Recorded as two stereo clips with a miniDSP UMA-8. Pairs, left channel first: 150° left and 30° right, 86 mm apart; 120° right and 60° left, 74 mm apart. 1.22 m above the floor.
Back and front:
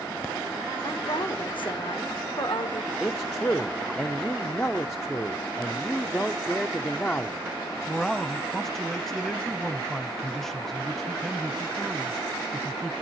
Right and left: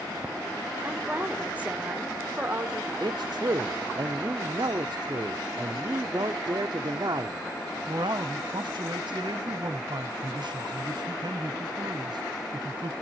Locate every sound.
0.8 s a woman speaking: 130° left, 1.7 m
3.0 s a man speaking: 85° left, 0.6 m
7.9 s a man speaking: 65° left, 0.9 m